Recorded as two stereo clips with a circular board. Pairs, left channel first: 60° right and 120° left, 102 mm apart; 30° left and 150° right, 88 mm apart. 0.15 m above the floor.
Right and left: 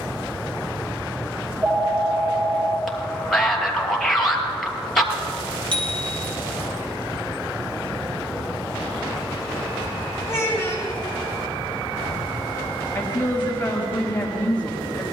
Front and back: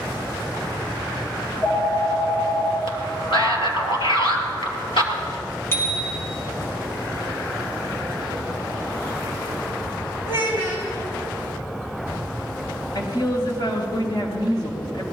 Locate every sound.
1.4 s a phone ringing: 65° left, 4 m
2.9 s a man speaking: 30° left, 3 m
5.7 s a bicycle bell: 90° left, 3 m
10.2 s a child speaking: 5° left, 5 m
12.9 s a woman speaking: 10° left, 3 m